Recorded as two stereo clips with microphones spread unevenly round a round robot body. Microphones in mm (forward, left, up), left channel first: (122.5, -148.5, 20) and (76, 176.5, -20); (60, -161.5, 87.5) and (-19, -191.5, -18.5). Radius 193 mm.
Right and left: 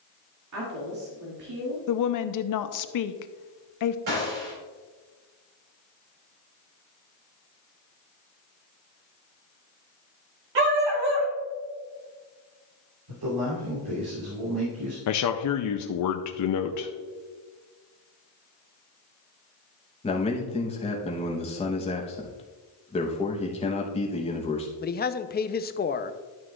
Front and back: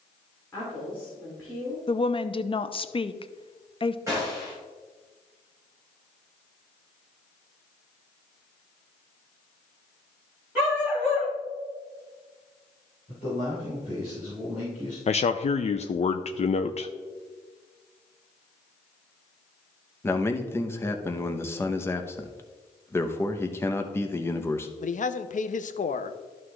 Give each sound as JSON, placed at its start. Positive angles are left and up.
{"t": 0.5, "sound": "a woman speaking", "azimuth_deg": 125, "distance_m": 2.0}
{"t": 1.9, "sound": "a woman speaking", "azimuth_deg": -50, "distance_m": 0.8}
{"t": 4.1, "sound": "a gunshot", "azimuth_deg": 145, "distance_m": 1.9}
{"t": 10.6, "sound": "a dog barking", "azimuth_deg": 110, "distance_m": 2.5}
{"t": 13.1, "sound": "a man speaking", "azimuth_deg": 100, "distance_m": 3.0}
{"t": 15.1, "sound": "a man speaking", "azimuth_deg": -65, "distance_m": 0.5}
{"t": 20.0, "sound": "a man speaking", "azimuth_deg": -155, "distance_m": 0.8}
{"t": 24.8, "sound": "a man speaking", "azimuth_deg": -15, "distance_m": 0.7}